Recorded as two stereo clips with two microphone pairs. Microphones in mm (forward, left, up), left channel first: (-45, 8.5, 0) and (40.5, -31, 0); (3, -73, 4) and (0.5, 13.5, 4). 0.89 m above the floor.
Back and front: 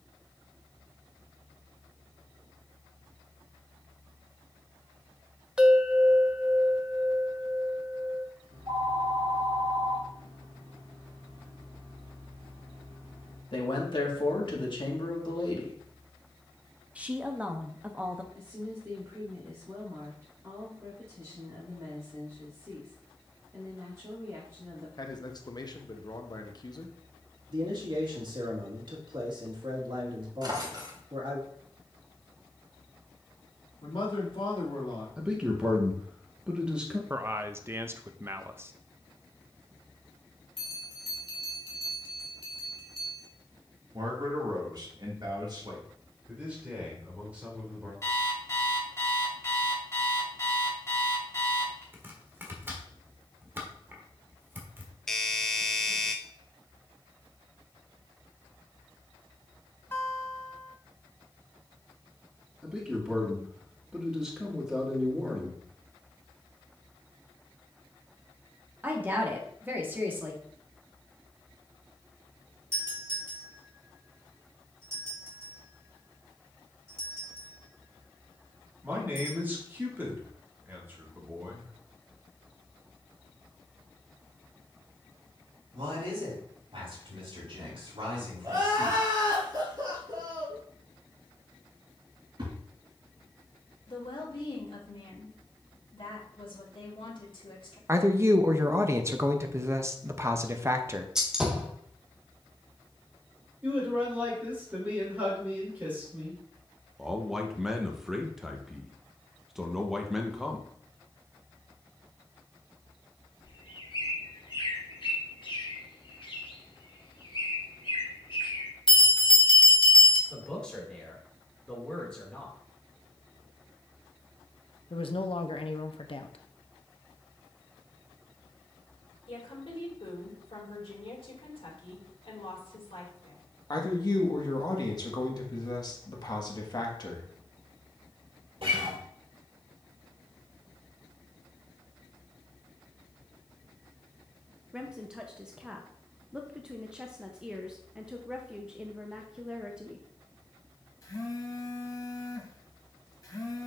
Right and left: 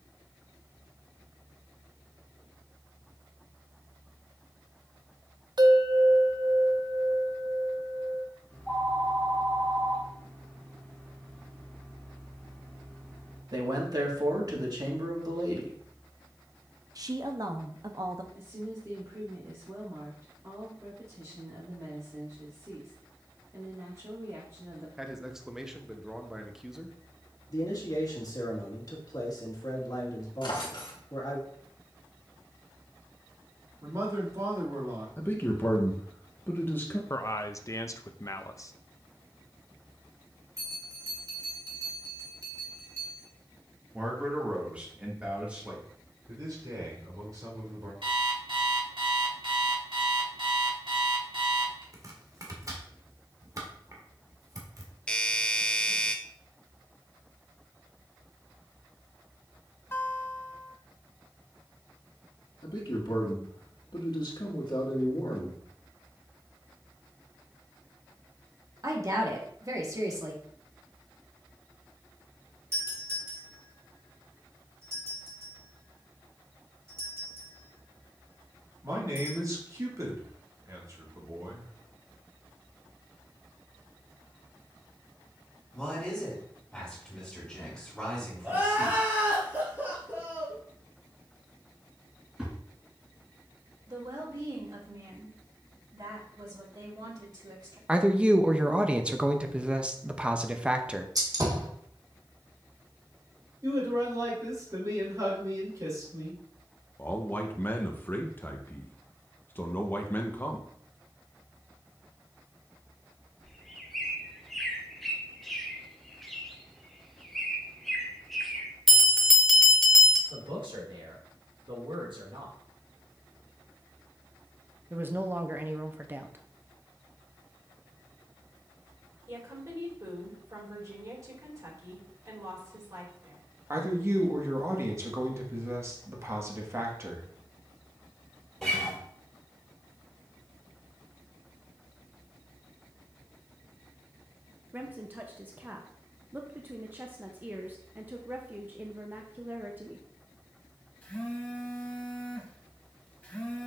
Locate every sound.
5.6 s a bell: 55° left, 0.6 m
8.5 s a phone ringing: 10° right, 4 m
13.5 s a man speaking: 125° left, 1.7 m
16.9 s a woman speaking: 50° left, 0.8 m
18.3 s a woman speaking: 40° left, 4 m
25.0 s a man speaking: 175° left, 0.8 m
27.5 s a man speaking: 55° right, 1.7 m
30.4 s a drawer: 70° right, 1.7 m
33.8 s a man speaking: 140° left, 2.5 m
35.2 s a man speaking: 90° right, 0.9 m
37.1 s a man speaking: 75° right, 0.5 m
40.6 s a bell: 140° left, 2 m
43.9 s a man speaking: 15° left, 2 m
46.3 s a man speaking: 50° left, 3.5 m
48.0 s an alarm clock: 95° left, 2.5 m
51.9 s chopping: 40° left, 1.3 m
55.1 s a doorbell: 130° right, 0.9 m
59.9 s a guitar: 145° right, 1.1 m
62.6 s a man speaking: 110° right, 1.8 m
68.8 s a woman speaking: 45° left, 1.5 m
72.7 s a doorbell: 35° left, 4 m
78.8 s a man speaking: 40° left, 1.9 m
85.7 s a man speaking: 10° right, 4 m
88.4 s crying: 25° left, 3 m
92.4 s a thud: 10° left, 3.5 m
93.9 s a woman speaking: 130° left, 3 m
97.9 s a man speaking: 15° left, 0.7 m
101.2 s a gunshot: 55° left, 1.4 m
103.6 s a man speaking: 45° left, 4 m
107.0 s a man speaking: 105° right, 0.8 m
113.4 s a bird: 175° right, 1.1 m
118.9 s a bell: 175° right, 1.6 m
120.3 s a man speaking: 75° left, 2.5 m
124.9 s a man speaking: 155° left, 0.7 m
129.3 s a woman speaking: 135° left, 3 m
133.7 s a man speaking: 135° left, 1.3 m
138.6 s a guitar: 5° right, 4 m
144.7 s a woman speaking: 45° left, 0.7 m
151.0 s a phone buzzing: 160° right, 1.2 m